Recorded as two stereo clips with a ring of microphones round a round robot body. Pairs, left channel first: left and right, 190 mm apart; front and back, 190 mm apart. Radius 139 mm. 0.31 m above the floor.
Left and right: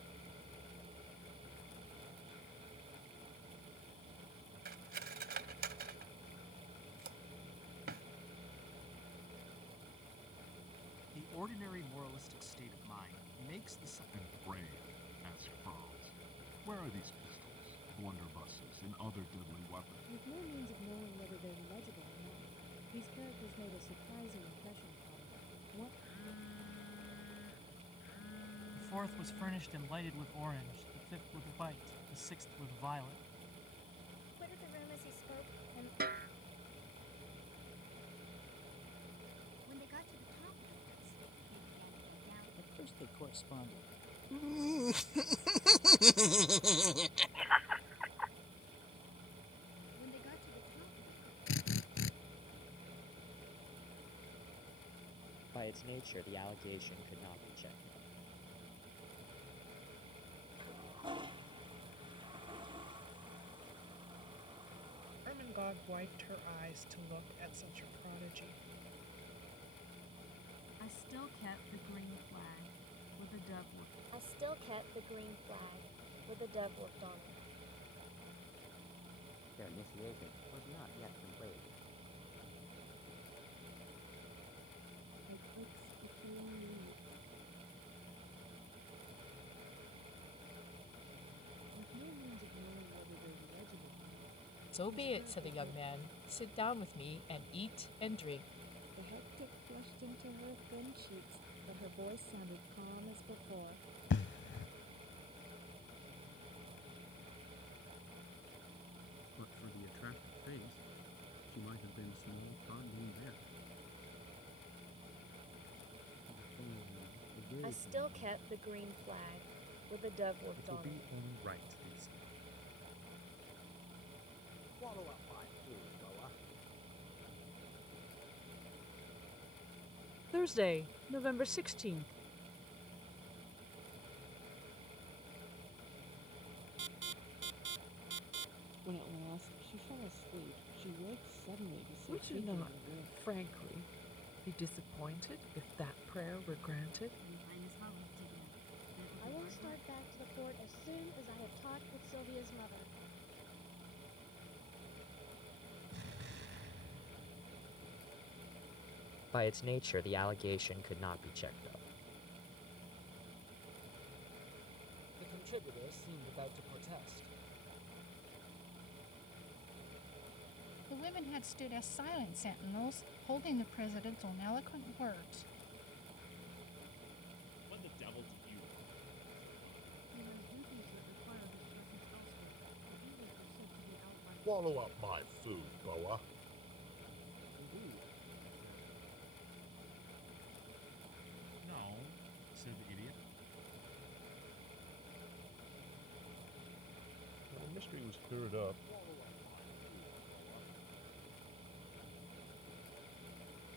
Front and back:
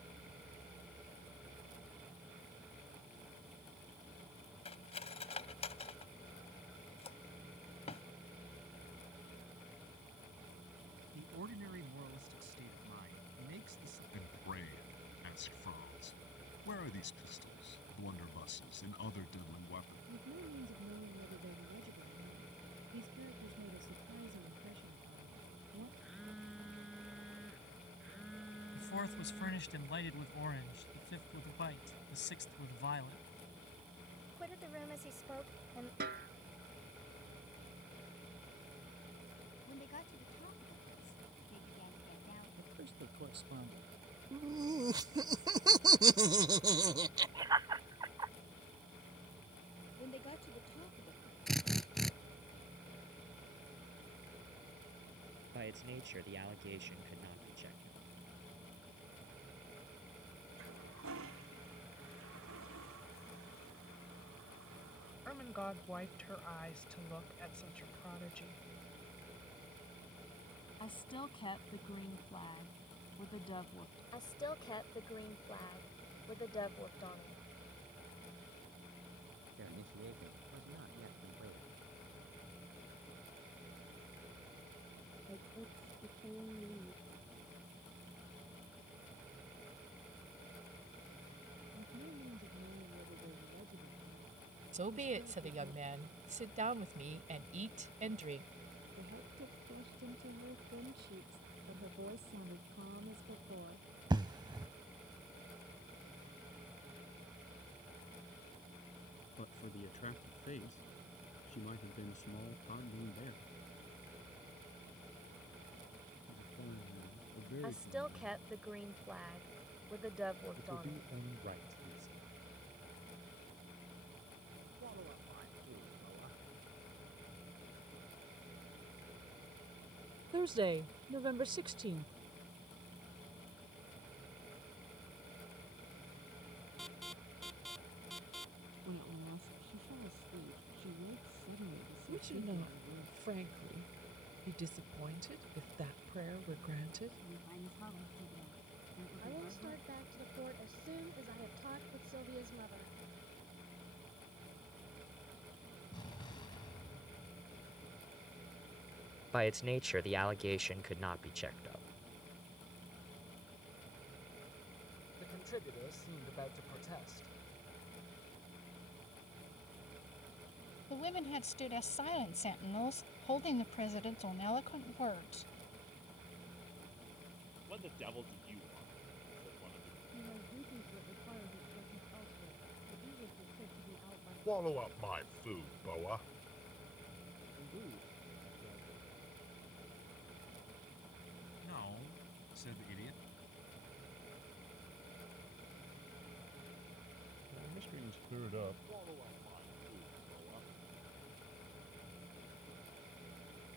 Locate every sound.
4.7 s cutlery clinking: 60° right
11.1 s a man speaking: straight behind
14.1 s a man speaking: 5° right
20.1 s a woman speaking: 165° left
26.0 s a phone buzzing: 95° left
28.8 s a man speaking: straight ahead
34.2 s a woman speaking: 90° left
36.0 s a snare drum: 125° right
39.7 s a woman speaking: 55° right
42.6 s a man speaking: 150° left
44.3 s laughter: 175° right
50.0 s a woman speaking: 60° left
51.5 s a drill: 90° left
55.5 s a man speaking: 160° left
60.6 s a toilet flushing: 155° right
65.2 s a woman speaking: 80° right
70.8 s a woman speaking: 60° left
74.1 s a woman speaking: 50° right
79.6 s a man speaking: 165° left
85.3 s a woman speaking: 90° right
91.7 s a woman speaking: 120° right
94.7 s a woman speaking: 140° left
99.0 s a woman speaking: 125° right
104.1 s an explosion: 110° left
109.4 s a man speaking: 50° left
116.3 s a man speaking: 30° left
117.6 s a woman speaking: 95° right
120.6 s a man speaking: 115° right
124.8 s a man speaking: 165° left
130.3 s a woman speaking: 170° right
136.8 s an alarm: 90° right
138.8 s a woman speaking: 145° right
142.1 s a woman speaking: 165° left
147.2 s a woman speaking: 80° right
149.2 s a woman speaking: 140° left
155.9 s an explosion: 70° right
159.3 s a man speaking: 95° left
165.2 s a man speaking: 55° right
170.9 s a woman speaking: 50° left
177.7 s a man speaking: 100° left
180.1 s a woman speaking: 90° right
184.4 s a man speaking: 75° right
187.6 s a man speaking: 105° right
191.6 s a man speaking: 40° right
197.5 s a man speaking: 135° right
198.9 s a man speaking: 125° left